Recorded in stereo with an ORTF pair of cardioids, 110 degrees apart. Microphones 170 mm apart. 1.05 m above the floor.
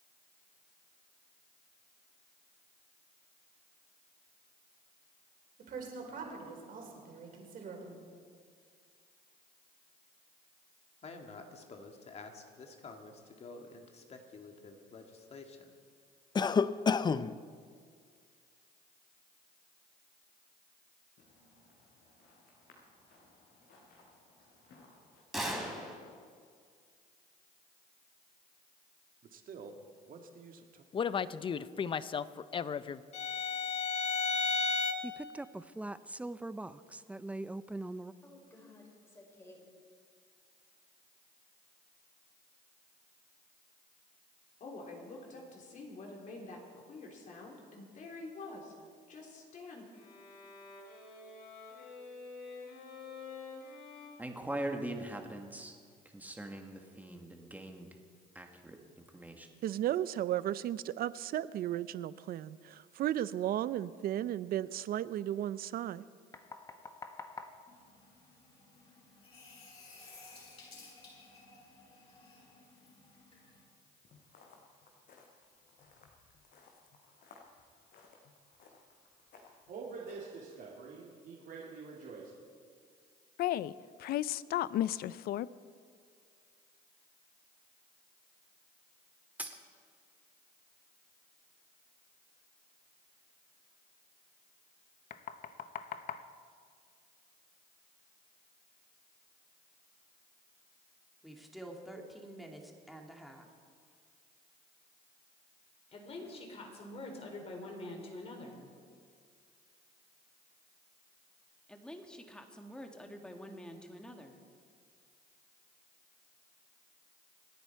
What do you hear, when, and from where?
5.6 s a woman speaking: 55° right, 4.5 m
11.0 s a man speaking: 40° left, 1.9 m
16.4 s a cough: 25° left, 0.5 m
21.2 s footsteps: 65° left, 5.5 m
25.3 s a gunshot: straight ahead, 3 m
29.2 s a man speaking: 55° right, 1.8 m
30.9 s a man speaking: 30° left, 0.6 m
33.1 s a violin: 45° left, 1.7 m
35.0 s a woman speaking: 10° right, 0.5 m
38.2 s a woman speaking: 15° left, 4.5 m
44.6 s a woman speaking: 50° left, 4 m
49.9 s a violin: 65° left, 5.5 m
54.2 s a man speaking: 10° right, 1.9 m
59.6 s a woman speaking: 60° right, 0.5 m
66.3 s knocking: 20° left, 1.2 m
67.7 s a running tap: 35° left, 8 m
74.0 s footsteps: 60° left, 3.5 m
79.7 s a man speaking: 70° right, 3.5 m
83.4 s a woman speaking: 65° left, 0.5 m
89.4 s a dropped coin: 10° right, 1.4 m
95.1 s knocking: 50° left, 0.8 m
101.2 s a woman speaking: straight ahead, 2.5 m
105.9 s a woman speaking: 35° left, 4 m
111.7 s a woman speaking: 5° left, 1.8 m